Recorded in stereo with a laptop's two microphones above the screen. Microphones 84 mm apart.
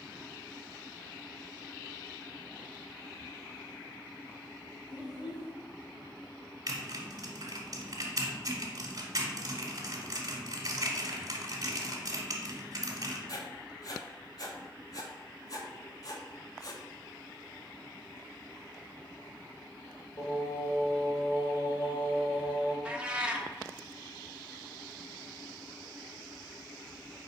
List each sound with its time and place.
4.9 s a child speaking: 55° left (ahead or behind), 1.3 m
6.7 s typing on a keyboard: 45° right (ahead or behind), 1.0 m
13.3 s writing: 45° left (ahead or behind), 0.8 m
20.2 s singing: 70° left (ahead or behind), 1.9 m
22.9 s a cat meowing: 15° right (ahead or behind), 0.5 m